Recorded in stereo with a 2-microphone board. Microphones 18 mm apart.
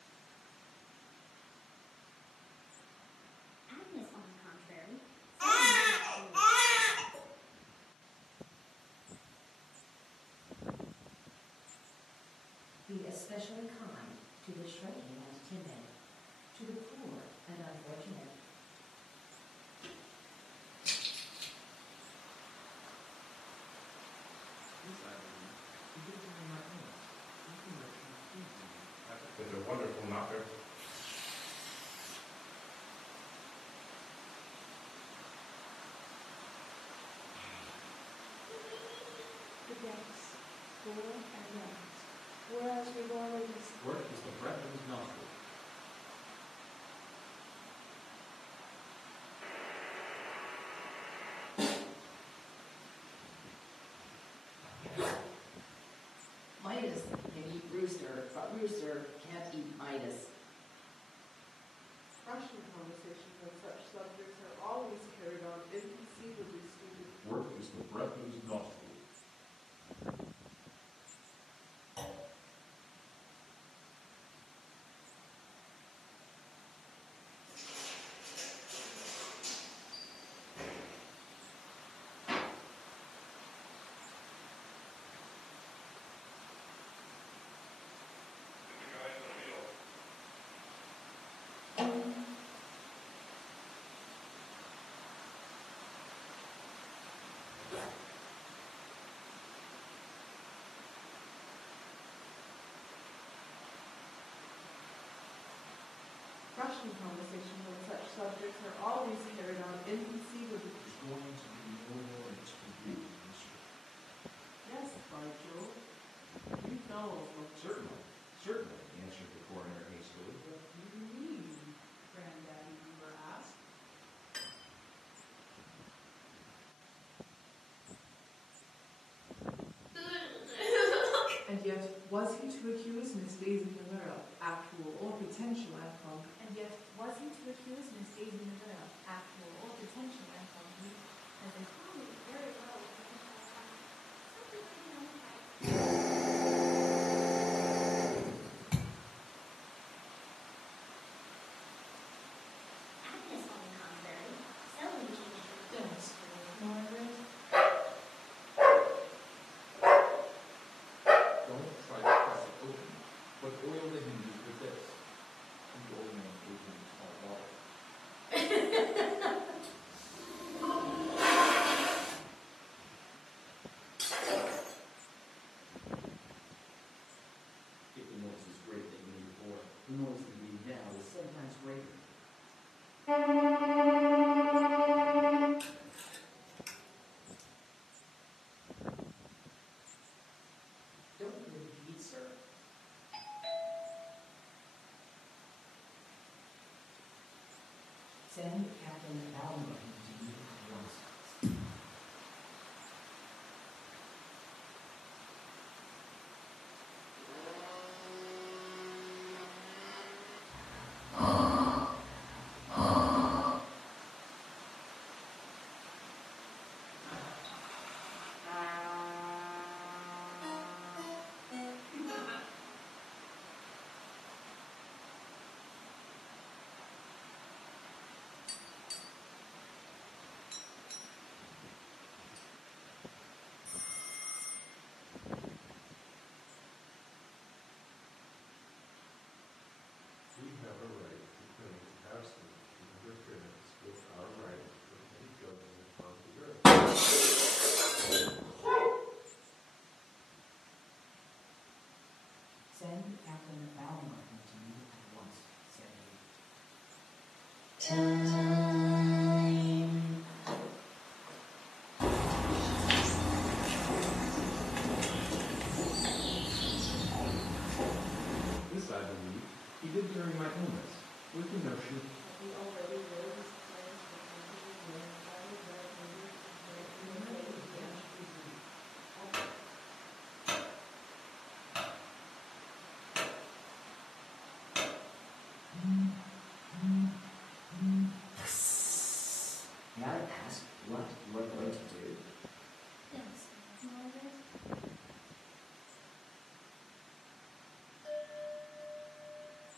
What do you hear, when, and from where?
3.7 s a woman speaking: 10° left (ahead or behind), 1.2 m
5.4 s a baby crying: 30° left (ahead or behind), 0.6 m
7.1 s a clink: 5° right (ahead or behind), 1.4 m
12.9 s a woman speaking: 25° left (ahead or behind), 1.4 m
19.8 s a crack: 40° right (ahead or behind), 0.9 m
24.8 s a man speaking: 25° right (ahead or behind), 1.3 m
29.4 s a man speaking: 35° right (ahead or behind), 1.2 m
30.8 s tearing paper: centre (ahead or behind), 1.4 m
37.4 s a child speaking: 40° left (ahead or behind), 1.2 m
39.7 s a woman speaking: centre (ahead or behind), 2.0 m
43.8 s a man speaking: 15° right (ahead or behind), 1.3 m
49.4 s a buzzer: 35° right (ahead or behind), 0.5 m
51.6 s a snare drum: 20° left (ahead or behind), 1.1 m
54.6 s a zipper: 40° left (ahead or behind), 1.5 m
56.6 s a woman speaking: 40° left (ahead or behind), 1.3 m
62.2 s a woman speaking: 15° left (ahead or behind), 1.0 m
67.2 s a man speaking: 45° right (ahead or behind), 1.9 m
72.0 s a clunk: 20° left (ahead or behind), 1.1 m
77.5 s crushing: 10° left (ahead or behind), 1.4 m
82.3 s a clap: 10° left (ahead or behind), 1.2 m
88.7 s a man speaking: 20° right (ahead or behind), 1.9 m
91.8 s a snare drum: 85° right, 0.7 m
97.3 s a zipper: 40° right (ahead or behind), 1.0 m
106.6 s a woman speaking: 15° right (ahead or behind), 1.2 m
110.8 s a man speaking: 10° right (ahead or behind), 1.0 m
112.9 s a whoosh: 20° left (ahead or behind), 0.8 m
114.6 s a woman speaking: centre (ahead or behind), 1.2 m
117.5 s a man speaking: 25° left (ahead or behind), 1.5 m
120.3 s a woman speaking: 45° right (ahead or behind), 1.4 m
124.3 s cutlery clinking: 40° left (ahead or behind), 0.9 m
129.9 s crying: 5° left (ahead or behind), 1.1 m
131.5 s a woman speaking: 25° right (ahead or behind), 1.8 m
136.4 s a woman speaking: 20° right (ahead or behind), 1.0 m
141.8 s a woman speaking: 25° right (ahead or behind), 1.7 m
145.6 s a drill: 10° right (ahead or behind), 1.6 m
148.7 s a thud: 25° right (ahead or behind), 1.5 m
153.0 s a woman speaking: 15° right (ahead or behind), 2.0 m
155.7 s a woman speaking: 10° right (ahead or behind), 1.4 m
157.5 s a dog barking: 10° right (ahead or behind), 1.9 m
161.5 s a man speaking: 20° right (ahead or behind), 1.1 m
168.3 s a giggle: 55° left (ahead or behind), 0.7 m
169.6 s a toilet flushing: 25° right (ahead or behind), 1.4 m
174.0 s breaking glass: 15° right (ahead or behind), 1.3 m
177.9 s a man speaking: 20° right (ahead or behind), 1.5 m
183.1 s a violin: 5° left (ahead or behind), 0.7 m
185.6 s tape being pulled: 10° left (ahead or behind), 0.7 m
191.2 s a man speaking: 15° left (ahead or behind), 1.0 m
193.1 s a doorbell: 20° left (ahead or behind), 1.4 m
198.3 s a man speaking: 25° left (ahead or behind), 1.2 m
201.4 s a thud: 40° right (ahead or behind), 0.8 m
207.2 s a blender: 25° left (ahead or behind), 0.6 m
210.5 s breathing: 40° right (ahead or behind), 0.8 m
217.0 s a toilet flushing: 60° left (ahead or behind), 0.5 m
218.4 s a trumpet: 60° right (ahead or behind), 1.1 m
220.4 s a ringtone: 15° right (ahead or behind), 1.9 m
221.9 s laughter: 25° left (ahead or behind), 1.4 m
228.5 s tapping: 30° right (ahead or behind), 0.5 m
233.7 s a phone ringing: 20° right (ahead or behind), 0.6 m
240.3 s a man speaking: 5° right (ahead or behind), 1.2 m
246.6 s breaking glass: 5° right (ahead or behind), 2.0 m
252.7 s a man speaking: 10° right (ahead or behind), 1.0 m
257.8 s singing: 45° left (ahead or behind), 1.2 m
260.3 s a drawer: 20° right (ahead or behind), 0.6 m
262.0 s a bird: 15° left (ahead or behind), 0.5 m
268.7 s a man speaking: 30° right (ahead or behind), 1.2 m
272.2 s a woman speaking: 30° left (ahead or behind), 1.8 m
276.9 s a woman speaking: 15° right (ahead or behind), 1.9 m
279.3 s a clunk: 55° right (ahead or behind), 1.5 m
285.7 s a phone buzzing: 15° right (ahead or behind), 1.3 m
288.4 s a hiss: 30° right (ahead or behind), 1.2 m
289.9 s a man speaking: 20° right (ahead or behind), 1.3 m
293.1 s a woman speaking: 20° right (ahead or behind), 1.1 m
298.0 s a bell: 30° left (ahead or behind), 0.6 m